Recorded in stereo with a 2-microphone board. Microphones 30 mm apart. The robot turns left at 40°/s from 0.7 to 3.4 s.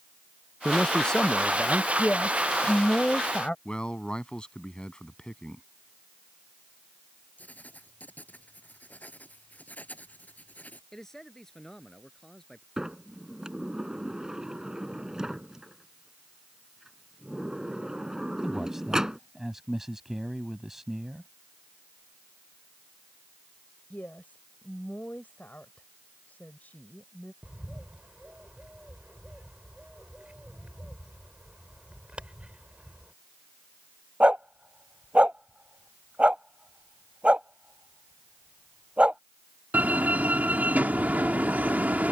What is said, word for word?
There must be somewhere about. Yes, more far. Well, rifles could be had for the picking. It is said that these phenomena were caused by... What's that? Asked Missus Carey with a sneer. Yes, moist art, said she.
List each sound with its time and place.
0.7 s a man speaking: 70° left; by 1.9 s 20° left
2.0 s a woman speaking: 85° left; by 3.5 s 30° left
3.6 s a man speaking: 30° left (ahead or behind)
7.4 s writing: 65° left (ahead or behind)
10.9 s a man speaking: 15° left (ahead or behind)
12.8 s a sliding door: 20° right (ahead or behind)
18.4 s a man speaking: 15° right (ahead or behind)
23.9 s a woman speaking: 70° left (ahead or behind)
27.4 s a bird: 40° right (ahead or behind)
34.2 s a dog barking: 45° right (ahead or behind)
39.7 s a door slam: 75° right (ahead or behind)